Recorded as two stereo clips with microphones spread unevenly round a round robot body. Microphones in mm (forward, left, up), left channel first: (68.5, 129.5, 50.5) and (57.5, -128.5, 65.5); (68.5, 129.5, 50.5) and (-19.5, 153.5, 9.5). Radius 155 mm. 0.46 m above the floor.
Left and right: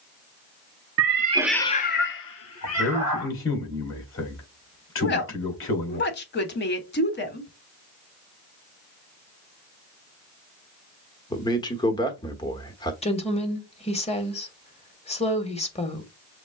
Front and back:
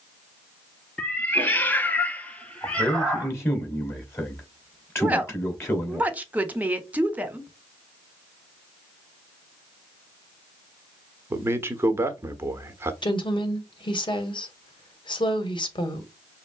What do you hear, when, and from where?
1.0 s a cat meowing: 75° right, 0.6 m; by 3.3 s 60° left, 1.9 m
2.8 s a man speaking: 55° left, 3 m
5.0 s a woman speaking: 120° left, 1.3 m
11.3 s a man speaking: 155° left, 1.0 m
13.0 s a woman speaking: 30° left, 1.5 m